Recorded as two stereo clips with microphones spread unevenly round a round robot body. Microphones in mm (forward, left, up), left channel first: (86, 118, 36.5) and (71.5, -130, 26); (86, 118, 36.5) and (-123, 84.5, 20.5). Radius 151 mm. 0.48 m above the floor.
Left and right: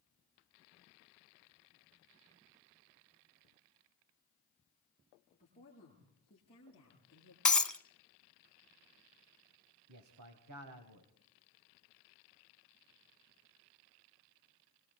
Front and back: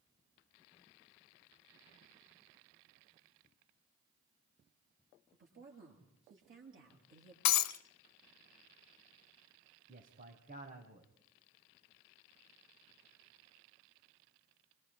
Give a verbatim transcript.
Before long, he found out that he had... Yes, by God I would.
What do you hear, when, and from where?
5.3 s a woman speaking: 155° left, 9.5 m; by 7.3 s 160° left, 10.5 m
7.5 s breaking glass: straight ahead, 1.6 m
9.9 s a man speaking: 110° right, 3 m